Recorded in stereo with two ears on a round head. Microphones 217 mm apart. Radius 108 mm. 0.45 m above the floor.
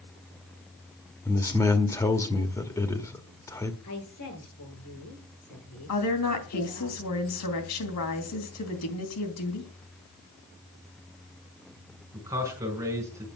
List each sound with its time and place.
1.2 s a man speaking: 15° left (ahead or behind), 1.6 m
3.8 s a woman speaking: 70° left (ahead or behind), 7.5 m
5.9 s a woman speaking: 70° left (ahead or behind), 3 m
12.1 s a man speaking: 15° right (ahead or behind), 4.5 m